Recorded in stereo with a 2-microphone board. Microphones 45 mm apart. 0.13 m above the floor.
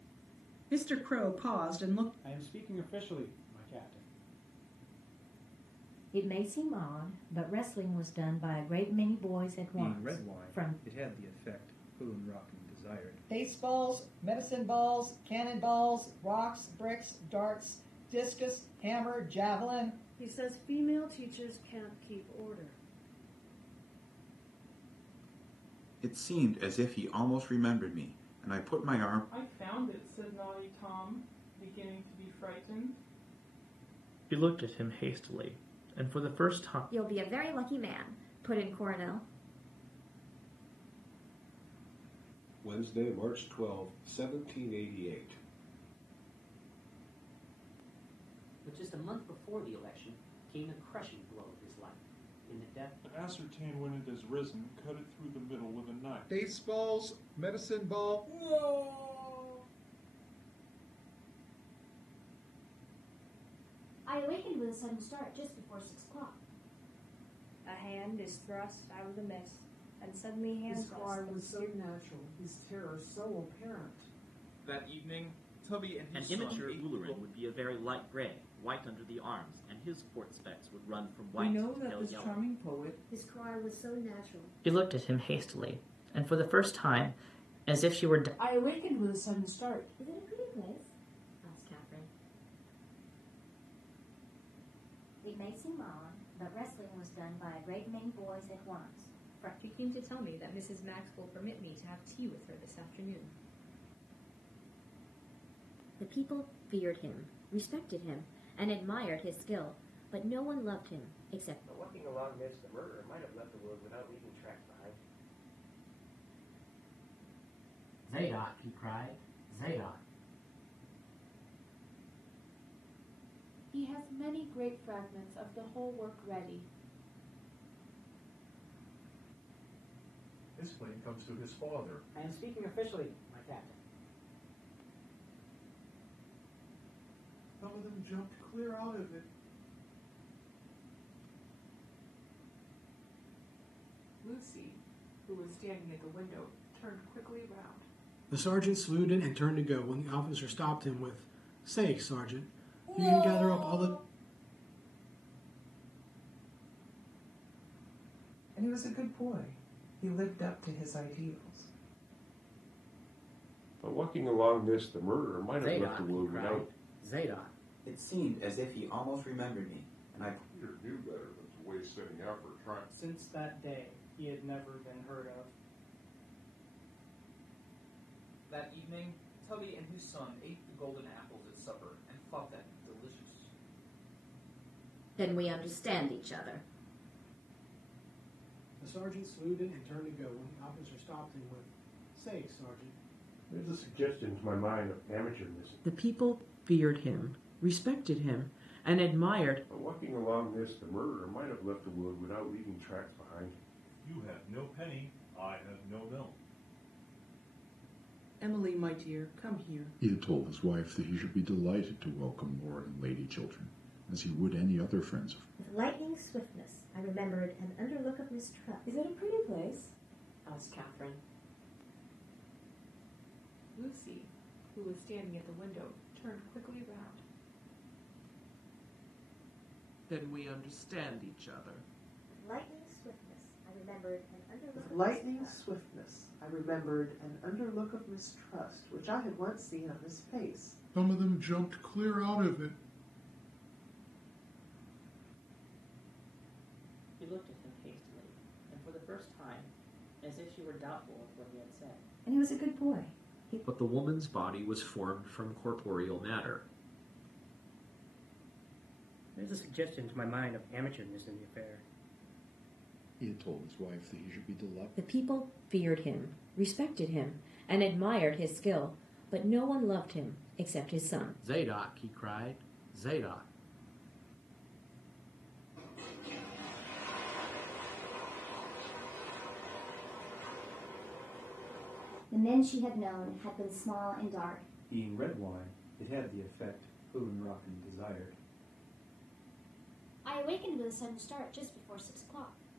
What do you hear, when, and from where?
0.7 s a woman speaking: 30° right (ahead or behind), 2 m
2.2 s a man speaking: 30° left (ahead or behind), 3 m
6.1 s a woman speaking: 55° left (ahead or behind), 2.5 m
9.8 s a man speaking: 35° left (ahead or behind), 2.5 m
13.3 s a woman speaking: 30° right (ahead or behind), 3 m
20.2 s a woman speaking: 55° left (ahead or behind), 2 m
26.0 s a man speaking: centre (ahead or behind), 1.1 m
29.3 s a woman speaking: 65° left (ahead or behind), 5 m
34.3 s a man speaking: 35° right (ahead or behind), 1.2 m
36.9 s a woman speaking: 40° right (ahead or behind), 1.6 m
42.6 s a man speaking: 35° left (ahead or behind), 3.5 m
48.6 s a man speaking: 25° left (ahead or behind), 5.5 m
53.0 s a man speaking: centre (ahead or behind), 3.5 m
56.3 s a woman speaking: centre (ahead or behind), 1.7 m
58.3 s a man speaking: 65° left (ahead or behind), 3.5 m
64.1 s a woman speaking: 45° left (ahead or behind), 4.5 m
67.7 s a woman speaking: 50° left (ahead or behind), 2 m
70.7 s a woman speaking: 60° left (ahead or behind), 7 m
74.7 s a man speaking: 40° left (ahead or behind), 2 m
76.1 s a man speaking: 30° right (ahead or behind), 1.3 m
81.4 s a woman speaking: 50° left (ahead or behind), 2.5 m
83.1 s a woman speaking: 30° left (ahead or behind), 2 m
84.7 s a man speaking: centre (ahead or behind), 1.2 m
88.4 s a woman speaking: 75° left (ahead or behind), 4 m
90.0 s a woman speaking: 40° left (ahead or behind), 2 m
95.2 s a woman speaking: 75° left (ahead or behind), 6 m
99.6 s a woman speaking: 55° left (ahead or behind), 2.5 m
106.0 s a woman speaking: 35° left (ahead or behind), 1.4 m
111.7 s a man speaking: 60° left (ahead or behind), 8 m
118.1 s a man speaking: 60° left (ahead or behind), 9 m
123.7 s a woman speaking: 15° right (ahead or behind), 3.5 m
130.6 s a man speaking: 70° left (ahead or behind), 8 m
132.2 s a man speaking: 75° left (ahead or behind), 8 m
137.6 s a man speaking: 75° left (ahead or behind), 5.5 m
144.2 s a woman speaking: 70° left (ahead or behind), 6 m
148.3 s a man speaking: 5° left (ahead or behind), 1.9 m
152.9 s a man speaking: 25° right (ahead or behind), 3.5 m
158.6 s a woman speaking: 65° left (ahead or behind), 7.5 m
163.8 s a man speaking: 10° left (ahead or behind), 3 m
165.6 s a man speaking: 50° left (ahead or behind), 1.7 m
167.9 s a man speaking: 65° left (ahead or behind), 5.5 m
170.5 s a man speaking: 45° left (ahead or behind), 6 m
172.9 s a man speaking: 55° left (ahead or behind), 5 m
178.5 s a man speaking: 45° left (ahead or behind), 7.5 m
185.2 s a woman speaking: 15° left (ahead or behind), 2.0 m
188.8 s a man speaking: 30° left (ahead or behind), 5 m
193.5 s a man speaking: 75° left (ahead or behind), 5 m
195.8 s a woman speaking: 30° right (ahead or behind), 1.2 m
199.7 s a man speaking: 65° left (ahead or behind), 4.5 m
203.8 s a man speaking: 50° left (ahead or behind), 7 m
208.4 s a woman speaking: 30° right (ahead or behind), 2.5 m
210.0 s a man speaking: 15° right (ahead or behind), 1.6 m
215.6 s a woman speaking: 50° left (ahead or behind), 3 m
218.9 s a woman speaking: 55° left (ahead or behind), 5.5 m
223.8 s a woman speaking: 45° left (ahead or behind), 4 m
230.1 s a woman speaking: 15° right (ahead or behind), 1.5 m
232.3 s a woman speaking: 75° left (ahead or behind), 5.5 m
234.8 s a woman speaking: 75° left (ahead or behind), 6 m
240.9 s a man speaking: 35° right (ahead or behind), 1.8 m
247.2 s a man speaking: 5° left (ahead or behind), 4 m
252.3 s a woman speaking: 35° left (ahead or behind), 3.5 m
253.7 s a man speaking: 10° left (ahead or behind), 1.4 m
259.4 s a man speaking: 45° right (ahead or behind), 1.6 m
263.2 s a man speaking: 10° right (ahead or behind), 2 m
265.0 s a woman speaking: 15° right (ahead or behind), 2 m
271.4 s a man speaking: centre (ahead or behind), 1.1 m
275.8 s a toilet flushing: 65° left (ahead or behind), 8 m
282.3 s a woman speaking: 25° left (ahead or behind), 3 m
284.9 s a man speaking: 65° left (ahead or behind), 4.5 m
290.2 s a woman speaking: 30° left (ahead or behind), 3 m